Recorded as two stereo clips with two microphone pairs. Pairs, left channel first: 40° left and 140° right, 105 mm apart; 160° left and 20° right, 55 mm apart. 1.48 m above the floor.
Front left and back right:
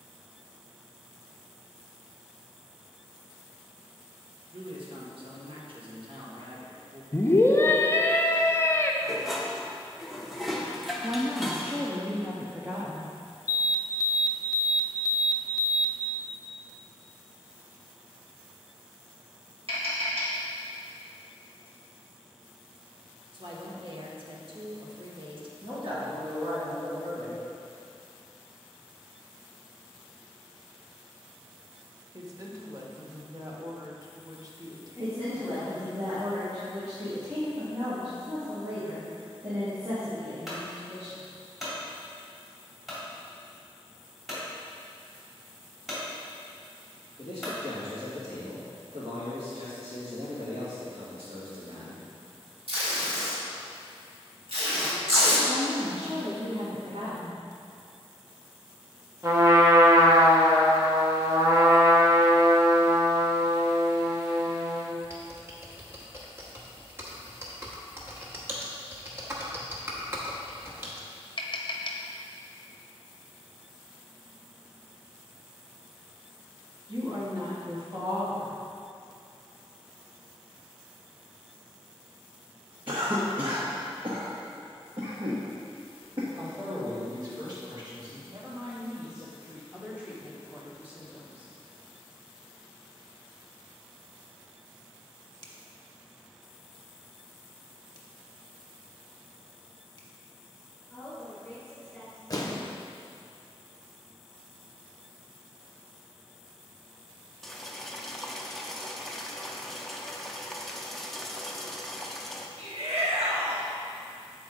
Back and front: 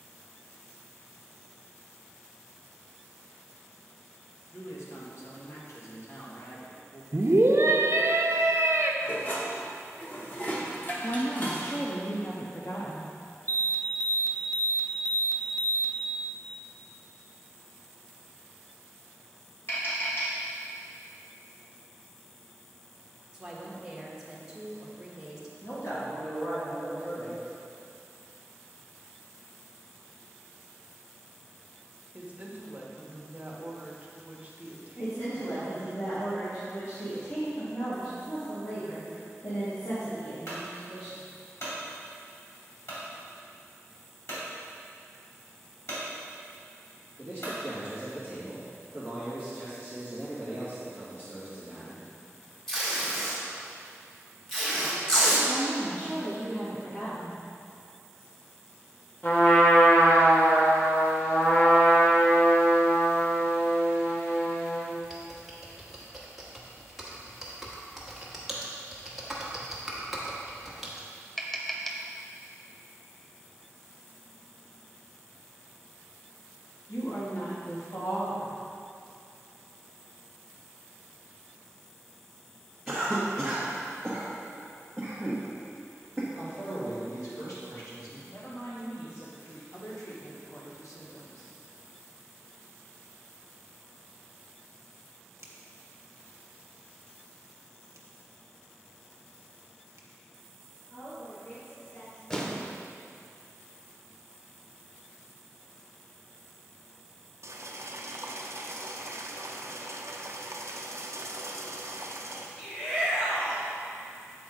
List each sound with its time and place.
4.5 s a man speaking: 175° right, 1.5 m
7.1 s a scream: 20° right, 0.5 m
9.0 s dishes clattering: 135° left, 0.8 m
11.0 s a woman speaking: 150° left, 0.6 m
13.5 s an alarm: 15° right, 0.6 m
19.7 s tapping: 155° right, 1.9 m
23.3 s a woman speaking: 105° right, 1.2 m
25.6 s a man speaking: 175° right, 2 m
32.1 s a woman speaking: 85° right, 0.9 m
35.0 s a woman speaking: 170° left, 1.5 m
40.5 s a clunk: 135° left, 2.5 m
47.2 s a man speaking: 155° right, 2 m
52.7 s tape being pulled: 120° right, 1.6 m
55.5 s a woman speaking: 145° right, 1.8 m
59.2 s a trumpet: straight behind, 0.9 m
65.0 s typing on a keyboard: 105° right, 1.0 m
71.4 s tapping: 75° left, 0.6 m
76.9 s a woman speaking: 175° left, 1.6 m
82.9 s a cough: 110° right, 0.9 m
86.3 s a man speaking: 170° left, 2 m
88.3 s a woman speaking: 170° left, 1.0 m
89.7 s a woman speaking: 150° left, 1.5 m
95.4 s a finger snap: 5° right, 0.9 m
100.9 s a woman speaking: 115° left, 2.0 m
102.3 s an explosion: 85° left, 0.6 m
107.4 s boiling: 45° right, 0.6 m
112.6 s a shout: 130° right, 1.8 m